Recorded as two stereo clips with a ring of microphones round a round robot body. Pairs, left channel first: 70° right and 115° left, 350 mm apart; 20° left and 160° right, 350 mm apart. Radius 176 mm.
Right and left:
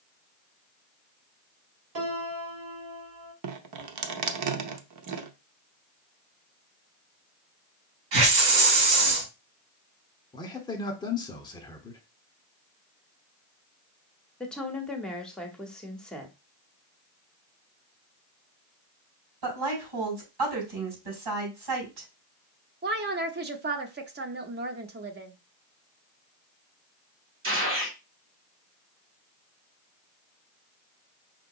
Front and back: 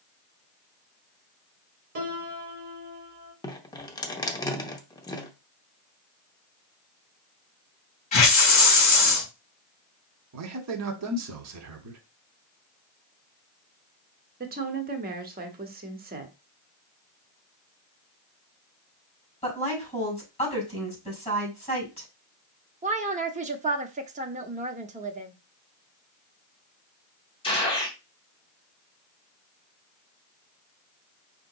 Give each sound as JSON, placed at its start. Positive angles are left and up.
{"t": 1.9, "sound": "a piano", "azimuth_deg": 145, "distance_m": 1.6}
{"t": 3.4, "sound": "dripping", "azimuth_deg": 100, "distance_m": 0.7}
{"t": 8.1, "sound": "a hiss", "azimuth_deg": 95, "distance_m": 4.0}
{"t": 10.3, "sound": "a man speaking", "azimuth_deg": -140, "distance_m": 1.1}
{"t": 14.4, "sound": "a woman speaking", "azimuth_deg": -155, "distance_m": 0.9}
{"t": 19.4, "sound": "a woman speaking", "azimuth_deg": 95, "distance_m": 4.5}
{"t": 22.8, "sound": "a woman speaking", "azimuth_deg": 150, "distance_m": 0.8}
{"t": 27.4, "sound": "a gunshot", "azimuth_deg": 90, "distance_m": 1.6}